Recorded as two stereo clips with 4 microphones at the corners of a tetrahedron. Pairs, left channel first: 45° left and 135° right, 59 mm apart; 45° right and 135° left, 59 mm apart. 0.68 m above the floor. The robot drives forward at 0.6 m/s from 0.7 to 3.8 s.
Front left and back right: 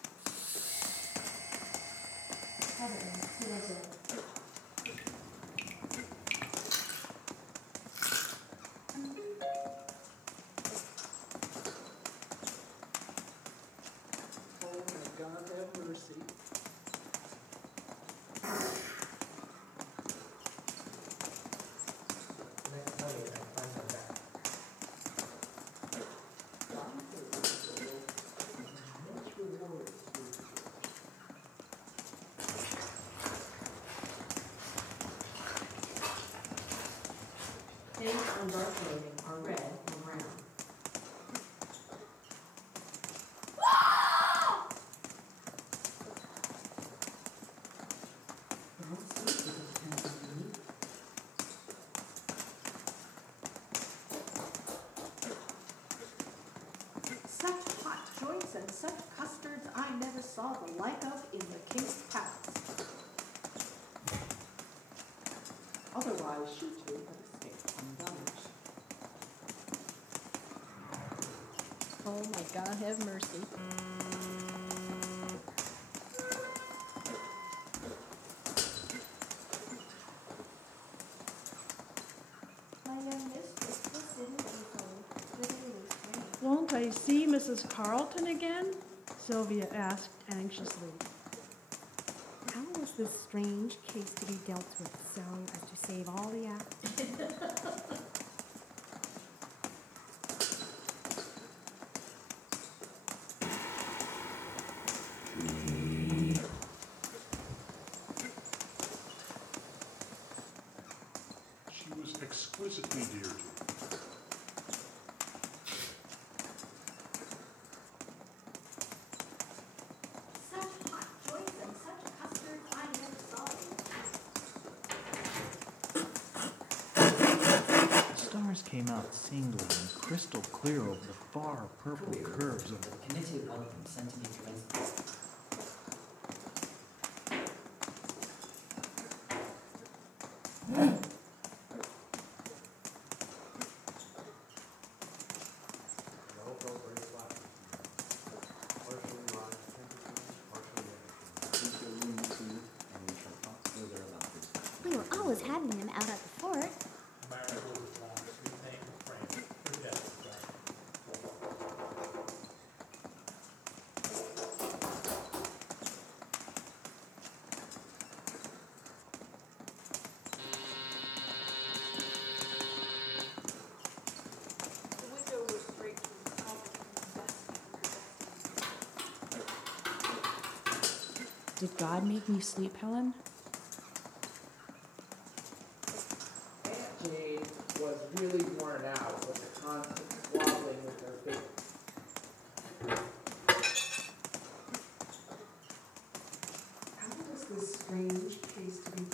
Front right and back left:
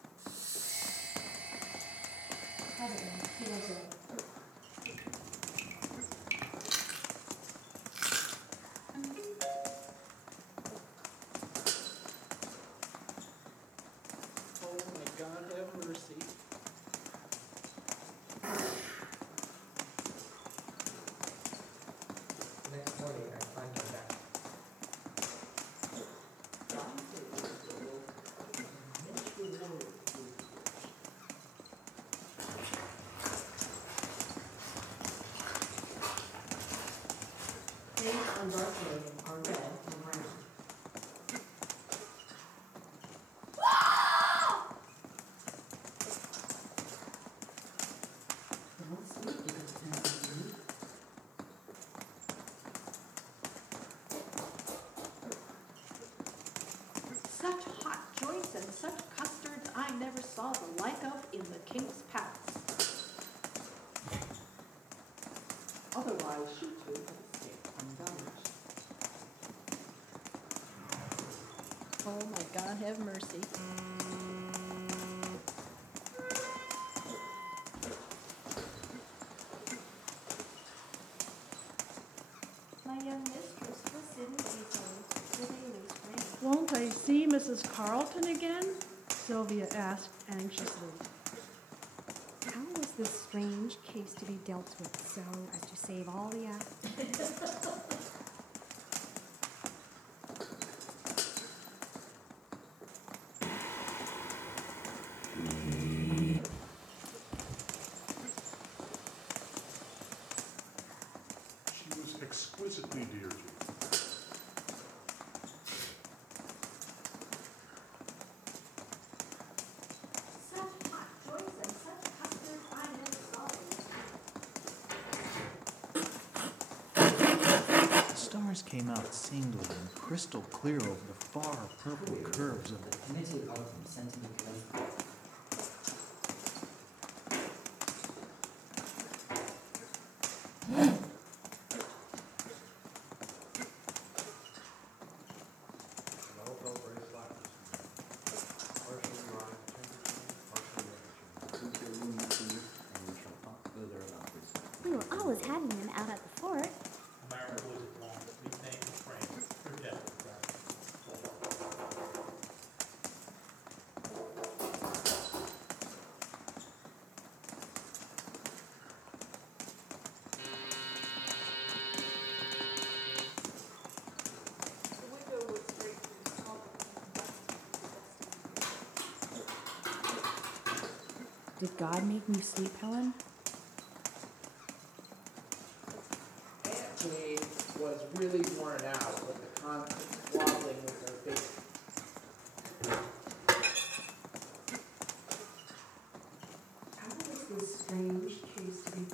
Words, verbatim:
ঠিক আছে God have mercy. Next morning I find my back. What's the word? Things on rotating are red and brown. Such hot joints and such custards I never saw the like of in the king's palace. Otherwise, she too had escaped undamaged. Oh my God, have mercy. My young mistress was sitting easily with a loose rein. Won't I see Missus Carleton again? Sylvia asked anxiously. How was this strange case to be dealt with so as to save all the actors? She was exquisitely dear to me. Came out single and crystal clear over the far purple curves of the committee of them sent me to Leslie. We were always having them out at the fort. Did God make me sleep, Helen? Aunt Jane was really worn out with the constant wobbling with her baby. How was this strange case to be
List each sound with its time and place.
0.2 s a hiss: 170° left, 1.3 m
2.8 s a woman speaking: 40° left, 4.5 m; by 4.0 s 50° left, 4 m
4.8 s dripping: 105° left, 0.9 m
6.6 s chewing: 55° left, 1.5 m
8.9 s a ringtone: 155° right, 2.5 m
14.6 s a woman speaking: 130° right, 1.8 m
18.4 s a gunshot: 165° right, 5 m
22.6 s a man speaking: 165° right, 3.5 m
26.7 s a man speaking: 40° left, 5 m
32.4 s footsteps: 5° right, 3.5 m
38.0 s a woman speaking: 5° right, 7 m
43.6 s a scream: 175° left, 2.5 m
48.8 s a woman speaking: 65° right, 3 m
54.1 s running footsteps: 10° right, 3 m; by 55.2 s 20° right, 3.5 m
57.3 s a woman speaking: 115° right, 1.7 m
64.0 s tearing paper: 55° left, 5 m
65.9 s a woman speaking: 115° left, 1.6 m
70.6 s a whoosh: 85° left, 4 m
72.0 s a woman speaking: 10° left, 0.5 m
73.6 s a phone buzzing: 100° left, 0.5 m
76.1 s a flute: 160° right, 1.1 m
77.7 s a bird: 120° right, 1.6 m
82.8 s a woman speaking: 145° right, 4 m
86.4 s a woman speaking: 90° left, 0.7 m
92.5 s a woman speaking: 80° left, 0.6 m
96.8 s a giggle: 5° right, 2.5 m
103.4 s singing: straight ahead, 0.7 m
106.5 s a bird: 140° right, 1.6 m
111.7 s a man speaking: 80° right, 1.6 m
115.6 s tearing paper: 65° right, 4 m
120.4 s a woman speaking: 35° right, 7.5 m
123.8 s a cupboard door: 40° right, 6.5 m
126.0 s sawing: 85° left, 0.6 m
128.1 s a man speaking: 135° right, 0.7 m
131.8 s a man speaking: 45° right, 4.5 m
134.7 s hammering: 40° right, 5 m
140.6 s a whoosh: 135° right, 0.6 m
146.3 s a man speaking: 130° right, 2.5 m
151.6 s a man speaking: 80° right, 1.4 m
154.8 s a woman speaking: 140° left, 0.6 m
157.2 s a man speaking: 25° left, 3.5 m
161.1 s knocking: 85° left, 4.5 m
164.6 s running footsteps: 45° right, 3 m
170.4 s a buzzer: 85° right, 3.5 m
175.0 s a woman speaking: 120° left, 2.0 m
178.6 s typing on a keyboard: 40° right, 6.5 m
181.6 s a woman speaking: 125° left, 0.7 m
186.6 s a woman speaking: 120° right, 2.5 m
190.3 s dishes clattering: 105° left, 1.0 m
193.6 s dishes clattering: 125° left, 0.5 m
197.0 s a woman speaking: 15° left, 7 m